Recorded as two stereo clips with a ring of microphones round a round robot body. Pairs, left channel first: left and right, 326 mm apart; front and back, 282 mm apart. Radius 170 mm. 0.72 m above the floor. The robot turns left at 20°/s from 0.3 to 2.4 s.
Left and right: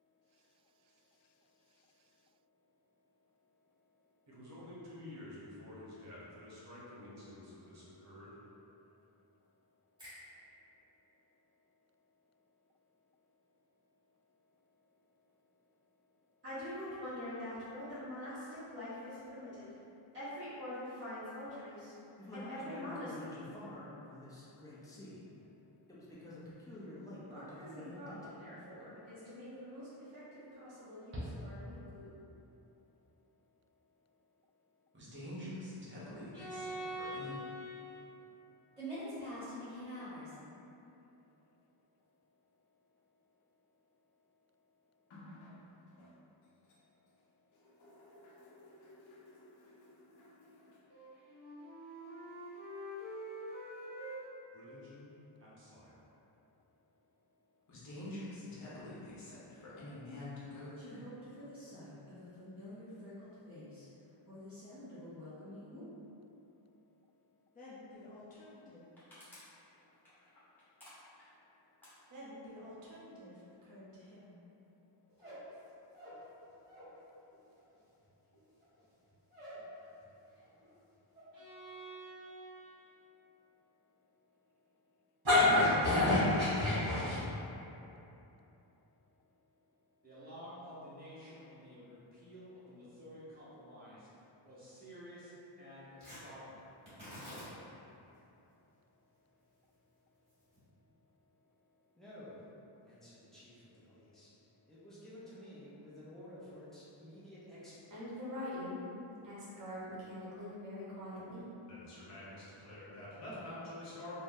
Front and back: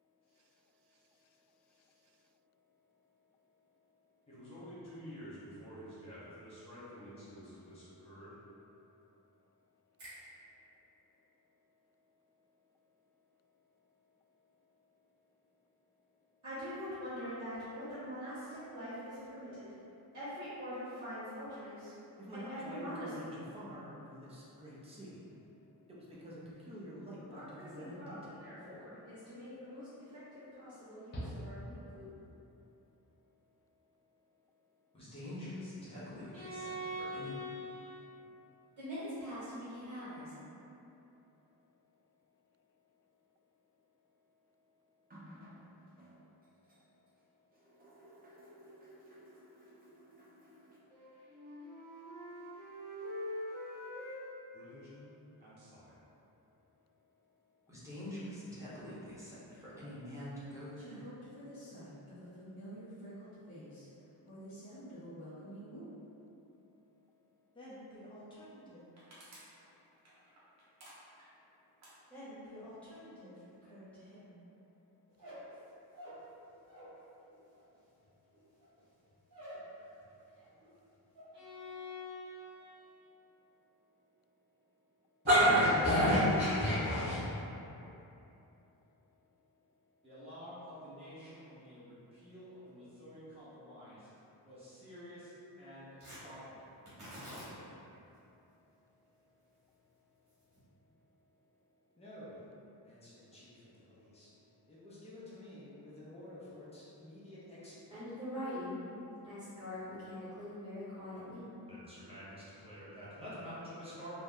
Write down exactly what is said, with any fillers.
It was only two years before his death that a striking instance of this occurred. I do not wonder that when a monastic life is permitted, every order finds motives, and every modesty far from this great city. It was because a peculiar light brought to the problem, therefore, is to make the most effective possible use of our new glue. It was dangerous and heavily considered for any. The minutes passed and became hours. Was dangerous and heavily, they said, for any man to go to. She hoped for the sight of a familiar freckled face, or the sound of a welcoming woo. Then the alternative. Then the alternative occurred to him. The alarm of the nation on the repeal of the Missouri Compromise was serious and shocking. No, answered the chief of the police. It was given to me with an order for its immediate execution. And the writing? Asked Garth mechanically, very quietly. Then Sir Magnus declared that let Mountjoy start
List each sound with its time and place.
4.3 s a man speaking: 65° right, 0.8 m
10.0 s a finger snap: 165° right, 1.4 m
16.4 s a woman speaking: 145° right, 1.2 m
22.2 s a man speaking: 150° left, 0.5 m
27.3 s a woman speaking: 105° right, 1.1 m
31.1 s a shout: 45° right, 0.6 m
34.9 s a woman speaking: 60° right, 0.8 m
36.3 s a violin: 150° right, 2.0 m
38.8 s a woman speaking: 155° right, 1.8 m
45.1 s a running tap: 120° left, 0.6 m
50.9 s a flute: 100° right, 0.9 m
54.5 s a man speaking: 135° right, 0.8 m
57.7 s a woman speaking: 105° left, 1.0 m
60.8 s a woman speaking: 5° right, 1.4 m
67.5 s a woman speaking: 55° left, 0.5 m
69.0 s crushing: 175° left, 0.8 m
72.1 s a woman speaking: 85° right, 0.8 m
75.1 s a squeak: 160° right, 1.5 m
81.3 s a violin: 105° right, 0.9 m
85.2 s a dog barking: 115° right, 1.4 m
90.0 s a man speaking: 125° right, 1.0 m
96.0 s tearing paper: 160° right, 1.8 m
102.0 s a man speaking: 5° left, 0.7 m
107.9 s a woman speaking: 105° right, 0.9 m
111.7 s a man speaking: 115° left, 1.0 m